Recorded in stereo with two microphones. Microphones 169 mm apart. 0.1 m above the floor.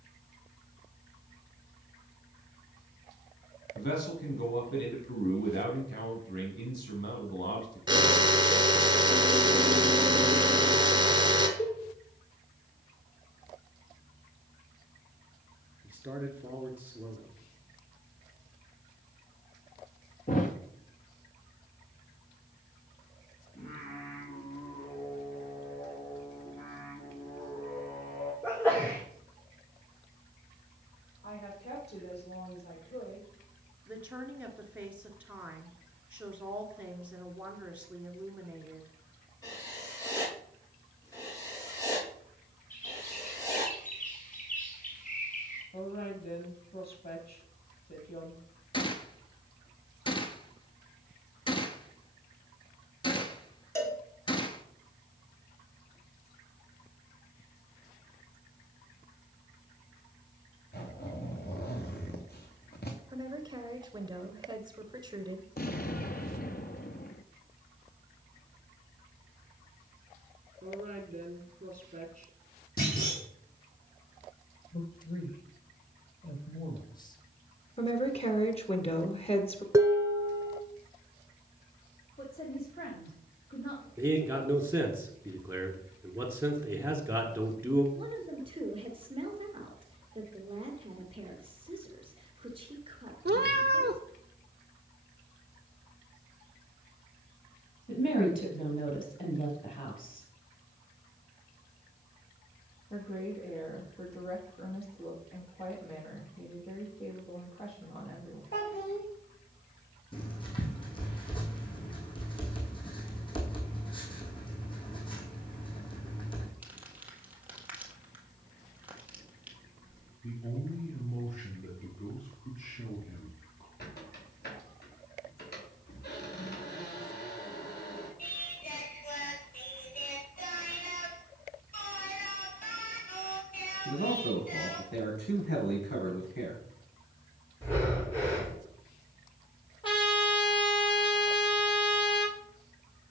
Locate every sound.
3.8 s a man speaking: 65° left (ahead or behind), 3.5 m
7.9 s a drill: 25° right (ahead or behind), 1.1 m
11.6 s a cowbell: 35° left (ahead or behind), 1.7 m
15.8 s a man speaking: 10° right (ahead or behind), 1.6 m
20.3 s a thud: 45° left (ahead or behind), 1.4 m
23.6 s singing: 35° left (ahead or behind), 4.5 m
28.4 s a sneeze: 10° left (ahead or behind), 5.5 m
31.2 s a woman speaking: 70° left (ahead or behind), 5 m
33.9 s a woman speaking: 10° right (ahead or behind), 1.5 m
39.4 s writing: 20° left (ahead or behind), 5 m
42.7 s a bird: 50° left (ahead or behind), 2.5 m
45.7 s a woman speaking: 60° left (ahead or behind), 3 m
48.7 s a gunshot: 30° left (ahead or behind), 0.8 m
53.8 s a cowbell: 15° left (ahead or behind), 1.5 m
60.7 s a zipper: 65° left (ahead or behind), 2 m
63.1 s a woman speaking: 25° right (ahead or behind), 1.1 m
65.6 s an explosion: 60° left (ahead or behind), 0.7 m
70.6 s a woman speaking: 45° right (ahead or behind), 2.0 m
72.8 s a clunk: 60° left (ahead or behind), 5 m
74.7 s a man speaking: 50° left (ahead or behind), 2 m
77.8 s a woman speaking: 35° left (ahead or behind), 1.4 m
79.7 s dishes clattering: 15° right (ahead or behind), 1.1 m
82.2 s a woman speaking: 60° left (ahead or behind), 5 m
84.0 s a man speaking: 15° right (ahead or behind), 1.7 m
88.0 s a woman speaking: 30° right (ahead or behind), 2 m
93.2 s a cat meowing: 70° right (ahead or behind), 0.7 m
97.9 s a woman speaking: 50° left (ahead or behind), 2.5 m
102.9 s a woman speaking: 35° left (ahead or behind), 4.5 m
108.5 s a child speaking: 70° left (ahead or behind), 4.5 m
110.1 s writing: 30° left (ahead or behind), 2.5 m
116.6 s crumpling: 10° right (ahead or behind), 1.5 m
120.2 s a man speaking: 40° left (ahead or behind), 2.5 m
123.8 s a squeak: 65° left (ahead or behind), 4 m
128.2 s singing: 50° left (ahead or behind), 3 m
133.8 s a man speaking: 75° left (ahead or behind), 5 m
137.6 s breathing: 10° left (ahead or behind), 5.5 m
139.8 s a trumpet: 30° left (ahead or behind), 2.5 m